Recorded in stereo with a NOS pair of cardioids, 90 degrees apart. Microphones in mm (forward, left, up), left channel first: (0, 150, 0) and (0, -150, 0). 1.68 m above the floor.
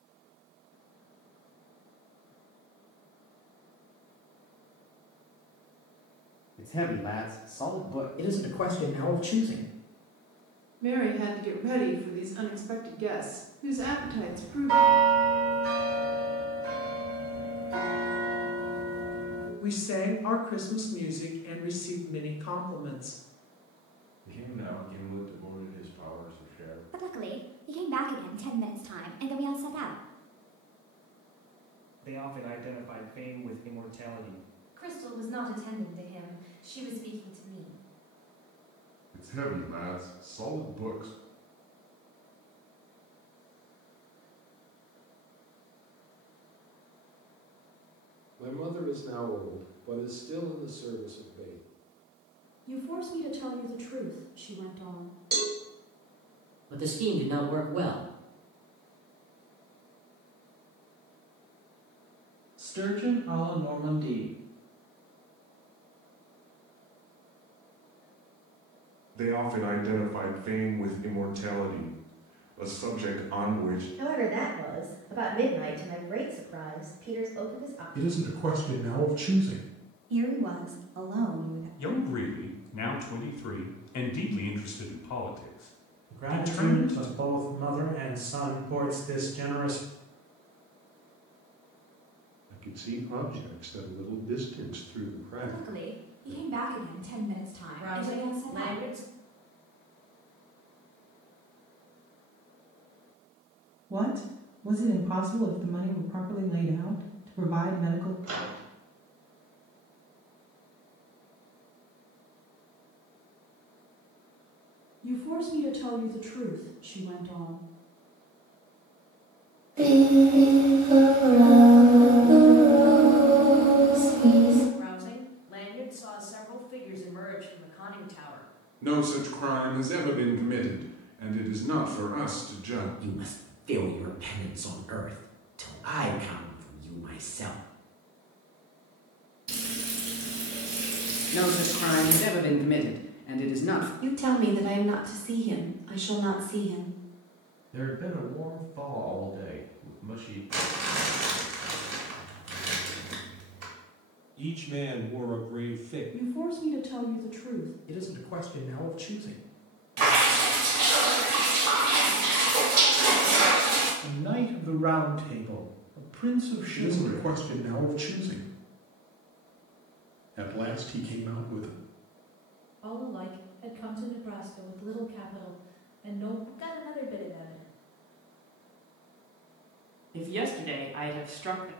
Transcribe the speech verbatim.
It's heavy, lads. Solid book. It isn't a question now of choosing. Mary had to get ready for these unexpected guests, whose appetites proved. We sang our Christmas music and received many compliments. The king now Gimlet devoted his powers to share. But luckily, he came back again ten minutes' time, and then we all set out. They often identified fame with immortality. Crystal was not attending to him. She was speaking to me. It's heavy, lads. Solid books. My mother is now old, but is still in the service of faith. You forced me to tell you the truth, she went on. But the scheme did not work well. Sturgeon a la Normandie. They often identified fame with immortality, a subject on which... However that was, about midnight, to my great surprise, Peters opened his eyes. It isn't a question now of choosing. Here he was, alone with... Young Greeley, now twenty-three, and deeply interested in politics. Gratitude to both mother and son towards this generous... I could see objects at a little distance through the crack. Luckily, he came back again in ten minutes' time. Rousing, language. What? Was it impossible if the money were properly laid out to provide medical... You forced me to tell you the truth, she went on. Rousing, Lanyard saw several figures emerge from the conning tower. No such crime has ever been committed, and it is not for us to judge. You must fill your penance on earth till I come from you myself. No such crime has ever been committed, and it is not... You tell me that I am not to see him. I shall not see him. There had been a warm thaw all day, with mushy... Each man wore a grave fig. You forced me to tell you the truth. It isn't a question now of choosing. A knight of the Round Table, a prince of chivalry. It isn't a question now of choosing. At last he came out with it. All alike had come to Nebraska with little capital, and no got another bit of it. If yesterday I had struck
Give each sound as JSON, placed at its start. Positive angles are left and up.
{"t": 6.6, "sound": "a man speaking", "azimuth_deg": 15, "distance_m": 0.6}
{"t": 8.2, "sound": "a man speaking", "azimuth_deg": 65, "distance_m": 0.6}
{"t": 10.8, "sound": "a woman speaking", "azimuth_deg": -70, "distance_m": 0.8}
{"t": 13.8, "sound": "a bell", "azimuth_deg": -45, "distance_m": 0.7}
{"t": 19.6, "sound": "a woman speaking", "azimuth_deg": 60, "distance_m": 0.7}
{"t": 24.2, "sound": "a man speaking", "azimuth_deg": -55, "distance_m": 1.0}
{"t": 26.9, "sound": "a woman speaking", "azimuth_deg": -65, "distance_m": 0.6}
{"t": 32.0, "sound": "a man speaking", "azimuth_deg": -65, "distance_m": 1.1}
{"t": 34.8, "sound": "a woman speaking", "azimuth_deg": -60, "distance_m": 1.1}
{"t": 39.1, "sound": "a man speaking", "azimuth_deg": -55, "distance_m": 1.3}
{"t": 48.4, "sound": "a man speaking", "azimuth_deg": -65, "distance_m": 0.9}
{"t": 52.7, "sound": "a woman speaking", "azimuth_deg": -55, "distance_m": 1.1}
{"t": 55.3, "sound": "a cowbell", "azimuth_deg": -35, "distance_m": 0.7}
{"t": 56.7, "sound": "a man speaking", "azimuth_deg": -60, "distance_m": 0.9}
{"t": 62.6, "sound": "a woman speaking", "azimuth_deg": -40, "distance_m": 0.7}
{"t": 69.2, "sound": "a man speaking", "azimuth_deg": -65, "distance_m": 0.9}
{"t": 74.0, "sound": "a woman speaking", "azimuth_deg": -60, "distance_m": 1.1}
{"t": 78.0, "sound": "a man speaking", "azimuth_deg": -55, "distance_m": 1.2}
{"t": 80.1, "sound": "a woman speaking", "azimuth_deg": -45, "distance_m": 0.8}
{"t": 81.8, "sound": "a man speaking", "azimuth_deg": 65, "distance_m": 0.8}
{"t": 86.1, "sound": "a man speaking", "azimuth_deg": -65, "distance_m": 1.1}
{"t": 92.5, "sound": "a man speaking", "azimuth_deg": -55, "distance_m": 0.7}
{"t": 95.4, "sound": "a woman speaking", "azimuth_deg": -50, "distance_m": 1.1}
{"t": 97.8, "sound": "a woman speaking", "azimuth_deg": -55, "distance_m": 1.3}
{"t": 103.9, "sound": "a woman speaking", "azimuth_deg": -20, "distance_m": 0.7}
{"t": 108.2, "sound": "a microwave", "azimuth_deg": -55, "distance_m": 1.0}
{"t": 115.0, "sound": "a woman speaking", "azimuth_deg": -55, "distance_m": 1.3}
{"t": 119.8, "sound": "singing", "azimuth_deg": -30, "distance_m": 0.7}
{"t": 124.8, "sound": "a woman speaking", "azimuth_deg": 60, "distance_m": 0.9}
{"t": 128.8, "sound": "a man speaking", "azimuth_deg": -60, "distance_m": 0.8}
{"t": 133.0, "sound": "a woman speaking", "azimuth_deg": -60, "distance_m": 0.8}
{"t": 139.5, "sound": "frying", "azimuth_deg": -55, "distance_m": 1.1}
{"t": 141.3, "sound": "a man speaking", "azimuth_deg": 40, "distance_m": 0.6}
{"t": 144.0, "sound": "a woman speaking", "azimuth_deg": -70, "distance_m": 1.0}
{"t": 147.7, "sound": "a man speaking", "azimuth_deg": -55, "distance_m": 1.2}
{"t": 150.5, "sound": "crumpling", "azimuth_deg": -60, "distance_m": 1.1}
{"t": 154.4, "sound": "a man speaking", "azimuth_deg": -25, "distance_m": 0.6}
{"t": 156.1, "sound": "a woman speaking", "azimuth_deg": 0, "distance_m": 0.6}
{"t": 157.9, "sound": "a man speaking", "azimuth_deg": 65, "distance_m": 0.8}
{"t": 160.0, "sound": "dripping", "azimuth_deg": -60, "distance_m": 1.0}
{"t": 164.0, "sound": "a man speaking", "azimuth_deg": -45, "distance_m": 0.8}
{"t": 166.8, "sound": "a man speaking", "azimuth_deg": -45, "distance_m": 0.8}
{"t": 172.8, "sound": "a woman speaking", "azimuth_deg": -60, "distance_m": 1.1}
{"t": 176.5, "sound": "a woman speaking", "azimuth_deg": 70, "distance_m": 0.7}
{"t": 180.1, "sound": "a woman speaking", "azimuth_deg": -40, "distance_m": 0.9}